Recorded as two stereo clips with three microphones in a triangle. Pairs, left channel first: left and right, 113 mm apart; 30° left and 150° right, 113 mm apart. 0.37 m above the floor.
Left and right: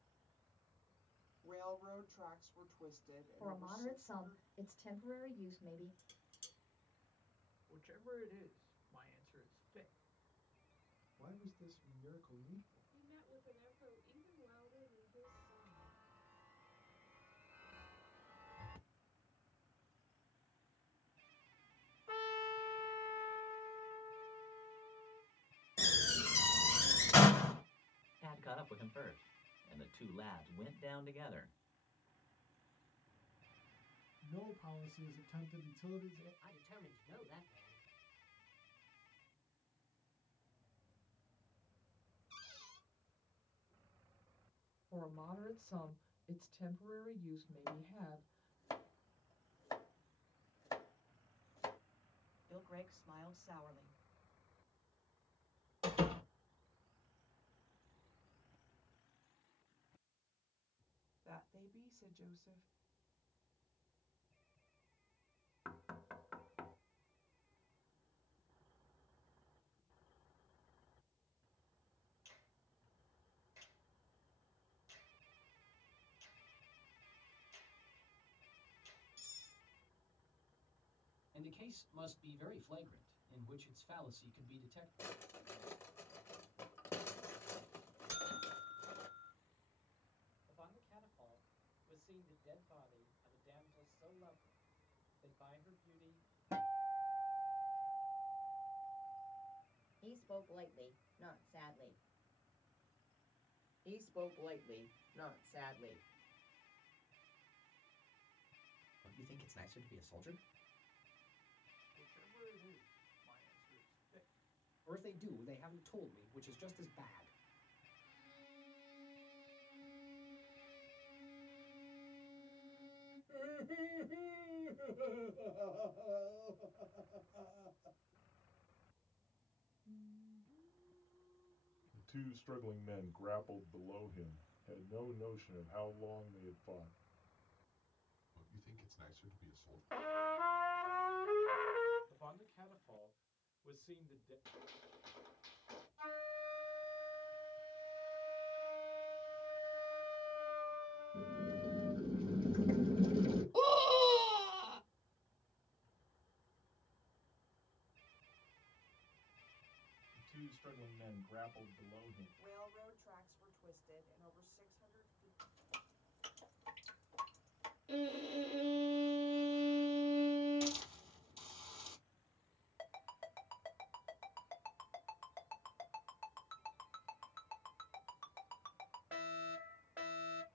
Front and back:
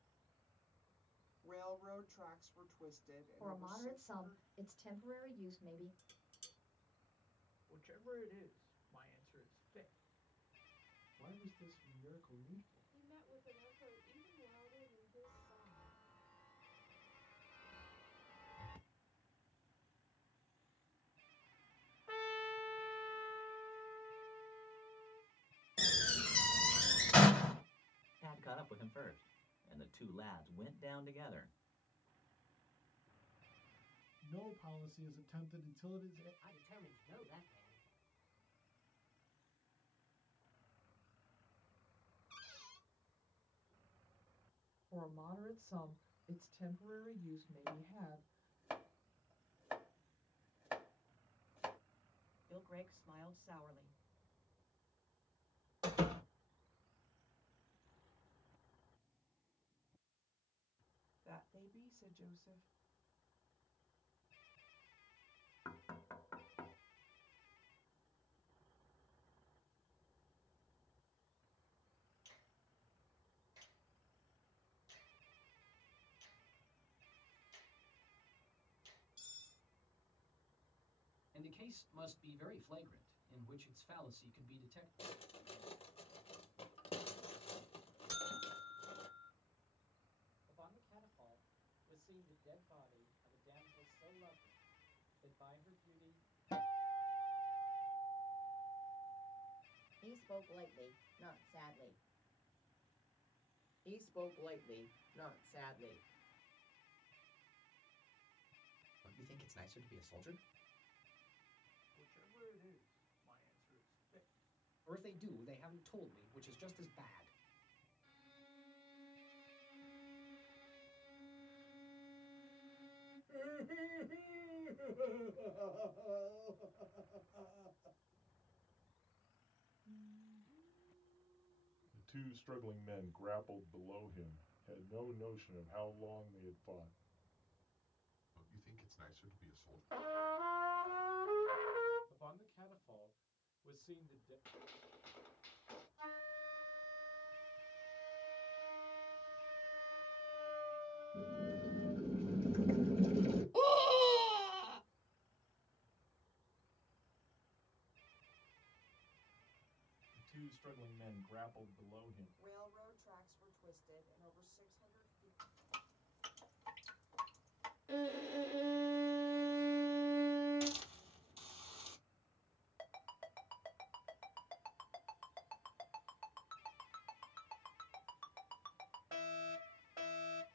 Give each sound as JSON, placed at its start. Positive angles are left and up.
{"t": 1.4, "sound": "a woman speaking", "azimuth_deg": -70, "distance_m": 1.9}
{"t": 3.4, "sound": "a woman speaking", "azimuth_deg": 120, "distance_m": 1.3}
{"t": 6.0, "sound": "dishes clattering", "azimuth_deg": -125, "distance_m": 1.2}
{"t": 7.7, "sound": "a man speaking", "azimuth_deg": -35, "distance_m": 1.2}
{"t": 11.2, "sound": "a man speaking", "azimuth_deg": -120, "distance_m": 2.0}
{"t": 12.9, "sound": "a woman speaking", "azimuth_deg": -100, "distance_m": 2.0}
{"t": 15.2, "sound": "a chime", "azimuth_deg": -35, "distance_m": 0.5}
{"t": 22.1, "sound": "a trumpet", "azimuth_deg": -70, "distance_m": 1.5}
{"t": 25.8, "sound": "a door slam", "azimuth_deg": 90, "distance_m": 0.9}
{"t": 28.2, "sound": "a man speaking", "azimuth_deg": 35, "distance_m": 0.8}
{"t": 34.2, "sound": "a man speaking", "azimuth_deg": 140, "distance_m": 1.3}
{"t": 36.4, "sound": "a man speaking", "azimuth_deg": 170, "distance_m": 1.2}
{"t": 42.3, "sound": "a cupboard door", "azimuth_deg": -70, "distance_m": 1.3}
{"t": 44.9, "sound": "a woman speaking", "azimuth_deg": 165, "distance_m": 1.5}
{"t": 47.7, "sound": "chopping", "azimuth_deg": 135, "distance_m": 0.9}
{"t": 52.5, "sound": "a man speaking", "azimuth_deg": -85, "distance_m": 1.2}
{"t": 55.8, "sound": "a door slam", "azimuth_deg": -100, "distance_m": 1.5}
{"t": 61.2, "sound": "a woman speaking", "azimuth_deg": -105, "distance_m": 1.2}
{"t": 65.7, "sound": "knocking", "azimuth_deg": -5, "distance_m": 0.6}
{"t": 72.2, "sound": "a finger snap", "azimuth_deg": -130, "distance_m": 1.2}
{"t": 79.2, "sound": "cutlery clinking", "azimuth_deg": -115, "distance_m": 1.4}
{"t": 81.3, "sound": "a man speaking", "azimuth_deg": -75, "distance_m": 2.0}
{"t": 85.0, "sound": "a drawer", "azimuth_deg": 25, "distance_m": 0.6}
{"t": 88.1, "sound": "a buzzer", "azimuth_deg": -125, "distance_m": 1.4}
{"t": 90.5, "sound": "a man speaking", "azimuth_deg": -155, "distance_m": 1.2}
{"t": 96.5, "sound": "a guitar", "azimuth_deg": -25, "distance_m": 0.5}
{"t": 100.0, "sound": "a woman speaking", "azimuth_deg": 40, "distance_m": 0.9}
{"t": 103.8, "sound": "a woman speaking", "azimuth_deg": -35, "distance_m": 1.2}
{"t": 109.0, "sound": "a man speaking", "azimuth_deg": 125, "distance_m": 1.3}
{"t": 112.0, "sound": "a man speaking", "azimuth_deg": -95, "distance_m": 2.0}
{"t": 114.9, "sound": "a man speaking", "azimuth_deg": 105, "distance_m": 0.9}
{"t": 118.0, "sound": "a violin", "azimuth_deg": -65, "distance_m": 1.9}
{"t": 123.3, "sound": "laughter", "azimuth_deg": -75, "distance_m": 1.5}
{"t": 129.8, "sound": "singing", "azimuth_deg": -135, "distance_m": 1.8}
{"t": 131.9, "sound": "a man speaking", "azimuth_deg": 135, "distance_m": 1.1}
{"t": 138.3, "sound": "a man speaking", "azimuth_deg": -70, "distance_m": 2.0}
{"t": 139.9, "sound": "a trumpet", "azimuth_deg": 170, "distance_m": 0.6}
{"t": 142.1, "sound": "a man speaking", "azimuth_deg": 20, "distance_m": 1.2}
{"t": 144.4, "sound": "a gunshot", "azimuth_deg": -45, "distance_m": 0.9}
{"t": 146.0, "sound": "a flute", "azimuth_deg": -105, "distance_m": 1.3}
{"t": 151.1, "sound": "boiling", "azimuth_deg": -125, "distance_m": 1.9}
{"t": 153.5, "sound": "a scream", "azimuth_deg": -65, "distance_m": 1.8}
{"t": 160.1, "sound": "a man speaking", "azimuth_deg": -110, "distance_m": 2.0}
{"t": 162.4, "sound": "a woman speaking", "azimuth_deg": -155, "distance_m": 1.0}
{"t": 165.4, "sound": "dripping", "azimuth_deg": -90, "distance_m": 1.8}
{"t": 167.9, "sound": "a violin", "azimuth_deg": -80, "distance_m": 1.1}
{"t": 170.6, "sound": "a hiss", "azimuth_deg": -120, "distance_m": 1.6}
{"t": 172.8, "sound": "a ringtone", "azimuth_deg": 75, "distance_m": 0.9}
{"t": 179.1, "sound": "a fire alarm", "azimuth_deg": -150, "distance_m": 1.9}